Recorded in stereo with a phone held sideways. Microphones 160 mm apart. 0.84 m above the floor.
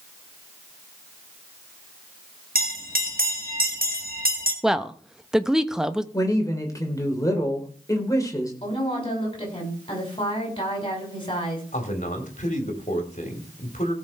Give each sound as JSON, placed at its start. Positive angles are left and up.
{"t": 2.5, "sound": "a bell", "side_deg": -65, "distance_m": 2.0}
{"t": 4.6, "sound": "a woman speaking", "side_deg": -5, "distance_m": 0.7}
{"t": 6.1, "sound": "a man speaking", "side_deg": 20, "distance_m": 3.5}
{"t": 8.6, "sound": "a woman speaking", "side_deg": 30, "distance_m": 6.0}
{"t": 11.7, "sound": "a man speaking", "side_deg": 50, "distance_m": 3.0}